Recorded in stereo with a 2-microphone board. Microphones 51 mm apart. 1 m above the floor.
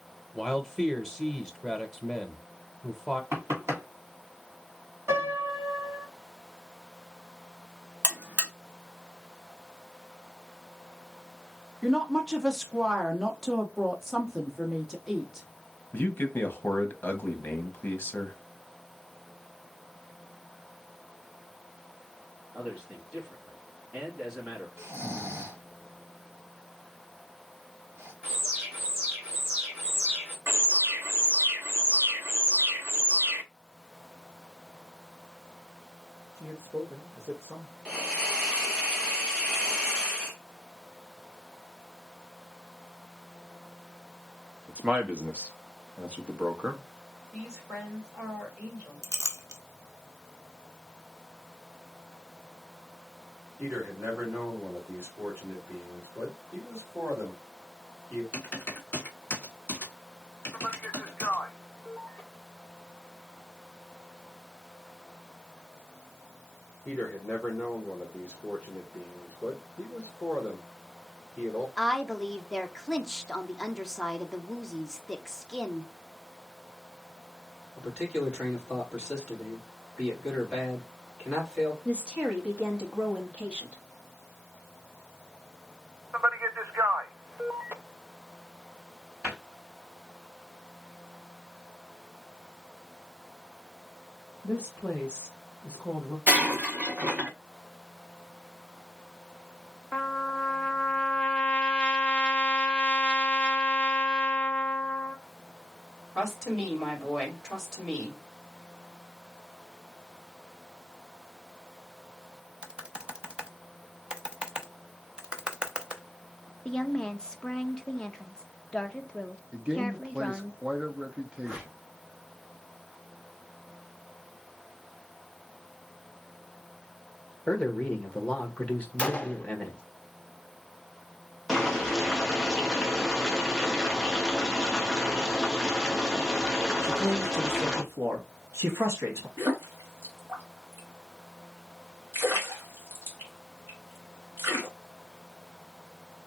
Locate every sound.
0.3 s a man speaking: 10° left (ahead or behind), 0.6 m
3.3 s knocking: 65° right (ahead or behind), 1.6 m
5.1 s a piano: 70° right (ahead or behind), 1.8 m
8.0 s a buzzer: 35° right (ahead or behind), 1.1 m
11.8 s a woman speaking: 10° right (ahead or behind), 0.8 m
15.9 s a man speaking: 40° left (ahead or behind), 1.1 m
22.5 s a man speaking: 15° right (ahead or behind), 2 m
24.8 s snoring: 65° right (ahead or behind), 1.4 m
28.2 s an alarm: 20° right (ahead or behind), 3 m
30.5 s an alarm: 55° right (ahead or behind), 0.5 m
36.4 s a man speaking: 60° right (ahead or behind), 1.0 m
37.9 s a hiss: 15° right (ahead or behind), 1.5 m
44.7 s a man speaking: 25° right (ahead or behind), 1.1 m
47.3 s a woman speaking: 25° right (ahead or behind), 3 m
49.0 s a clink: 85° right, 1.0 m
53.6 s a man speaking: 40° right (ahead or behind), 2.5 m
58.3 s typing on a keyboard: 45° left (ahead or behind), 2.0 m
60.5 s a man speaking: 20° left (ahead or behind), 0.9 m
66.8 s a man speaking: 20° left (ahead or behind), 1.4 m
71.8 s a woman speaking: 10° left (ahead or behind), 0.8 m
77.8 s a man speaking: 20° right (ahead or behind), 3 m
81.8 s a woman speaking: 25° right (ahead or behind), 1.5 m
86.1 s a man speaking: 50° right (ahead or behind), 0.6 m
89.2 s a cupboard door: 20° right (ahead or behind), 3 m
94.4 s a woman speaking: 30° left (ahead or behind), 1.5 m
96.3 s breaking glass: 30° right (ahead or behind), 0.8 m
99.9 s a trumpet: 20° left (ahead or behind), 0.5 m
106.2 s a woman speaking: 10° left (ahead or behind), 2.5 m
112.6 s typing on a keyboard: 20° right (ahead or behind), 0.7 m
116.7 s a woman speaking: 15° left (ahead or behind), 0.7 m
119.5 s a man speaking: 20° right (ahead or behind), 0.7 m
121.4 s a whoosh: 15° right (ahead or behind), 1.9 m
127.5 s a man speaking: 25° left (ahead or behind), 1.3 m
129.0 s a gunshot: 25° left (ahead or behind), 0.5 m
131.5 s boiling: 5° right (ahead or behind), 1.5 m
136.8 s a man speaking: 65° right (ahead or behind), 1.7 m
139.4 s a splash: 55° right (ahead or behind), 2 m